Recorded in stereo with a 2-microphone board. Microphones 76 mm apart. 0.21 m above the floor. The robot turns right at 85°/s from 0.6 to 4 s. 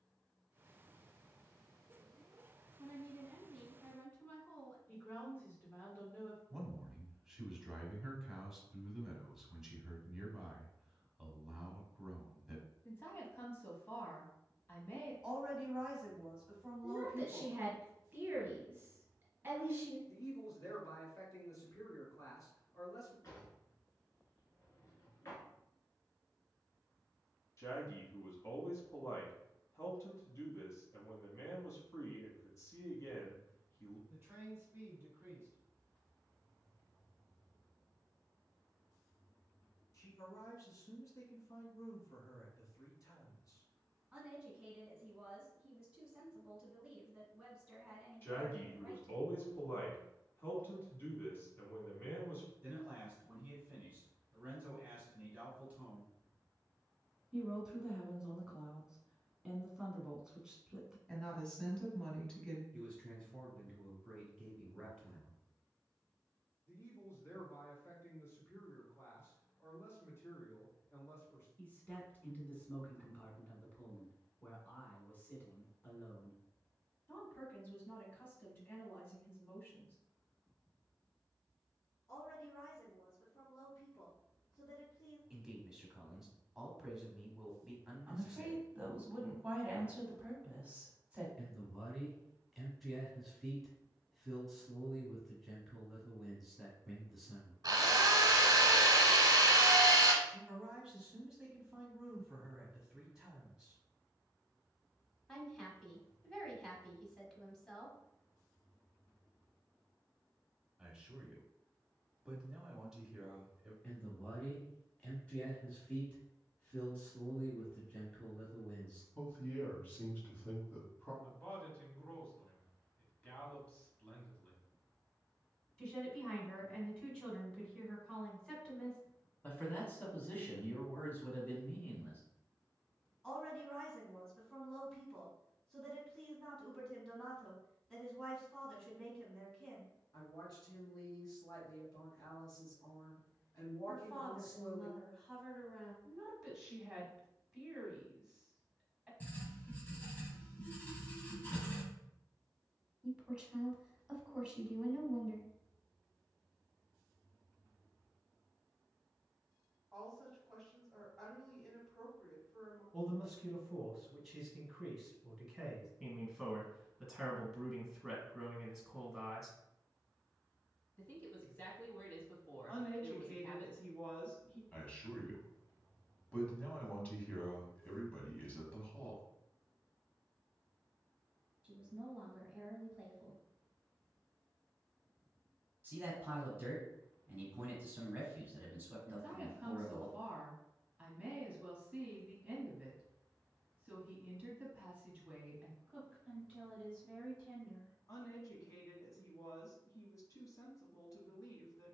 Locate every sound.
2.8 s a woman speaking: 70° right, 1.8 m; by 4.8 s 35° left, 1.8 m
4.9 s a woman speaking: 30° left (ahead or behind), 2.0 m
6.5 s a man speaking: 10° right (ahead or behind), 1.1 m
12.8 s a woman speaking: 30° left (ahead or behind), 1.1 m
15.2 s a woman speaking: 10° right (ahead or behind), 1.3 m
16.8 s a woman speaking: 30° right (ahead or behind), 1.7 m
20.1 s a man speaking: 50° left (ahead or behind), 1.6 m
23.2 s a drawer: 45° left (ahead or behind), 1.6 m
27.6 s a man speaking: 40° left (ahead or behind), 1.3 m
34.1 s a man speaking: 25° right (ahead or behind), 1.4 m
39.9 s a man speaking: 50° left (ahead or behind), 1.5 m
44.1 s a woman speaking: 5° right (ahead or behind), 1.6 m
48.2 s a man speaking: 30° left (ahead or behind), 1.8 m
52.6 s a man speaking: 20° right (ahead or behind), 1.6 m
57.3 s a woman speaking: 5° right (ahead or behind), 1.3 m
61.1 s a woman speaking: 10° left (ahead or behind), 1.1 m
62.7 s a man speaking: 10° left (ahead or behind), 1.8 m
66.7 s a man speaking: 35° left (ahead or behind), 1.9 m
71.6 s a man speaking: 20° left (ahead or behind), 1.6 m
77.1 s a woman speaking: 30° left (ahead or behind), 1.5 m
82.1 s a woman speaking: 45° left (ahead or behind), 2.0 m
85.3 s a man speaking: 5° right (ahead or behind), 1.0 m
88.1 s a woman speaking: 20° right (ahead or behind), 1.3 m
91.4 s a man speaking: centre (ahead or behind), 1.4 m
97.6 s a drill: 60° right (ahead or behind), 0.9 m
100.2 s a man speaking: 10° right (ahead or behind), 1.6 m
105.3 s a woman speaking: 5° left (ahead or behind), 1.1 m
110.8 s a man speaking: 10° right (ahead or behind), 0.9 m
113.8 s a man speaking: 20° left (ahead or behind), 1.2 m
119.2 s a man speaking: 25° left (ahead or behind), 1.5 m
121.2 s a man speaking: 20° left (ahead or behind), 1.1 m
125.8 s a woman speaking: 10° left (ahead or behind), 1.6 m
129.4 s a man speaking: 25° left (ahead or behind), 1.3 m
133.2 s a woman speaking: 10° left (ahead or behind), 1.9 m
140.1 s a woman speaking: 55° left (ahead or behind), 1.7 m
143.9 s a woman speaking: 5° left (ahead or behind), 1.2 m
146.0 s a woman speaking: 10° right (ahead or behind), 1.3 m
149.2 s writing: 20° left (ahead or behind), 1.2 m
153.0 s a woman speaking: 15° right (ahead or behind), 1.1 m
159.9 s a woman speaking: centre (ahead or behind), 1.5 m
162.9 s a man speaking: 5° right (ahead or behind), 1.6 m
166.0 s a man speaking: 5° right (ahead or behind), 1.7 m
171.0 s a man speaking: 25° left (ahead or behind), 1.2 m
172.7 s a woman speaking: 15° left (ahead or behind), 1.4 m
174.7 s a man speaking: 15° left (ahead or behind), 1.1 m
181.6 s a woman speaking: 15° right (ahead or behind), 1.1 m
185.8 s a man speaking: 25° right (ahead or behind), 1.5 m
189.1 s a woman speaking: 15° right (ahead or behind), 1.4 m
195.9 s a woman speaking: 5° right (ahead or behind), 1.4 m
198.1 s a woman speaking: 45° left (ahead or behind), 1.4 m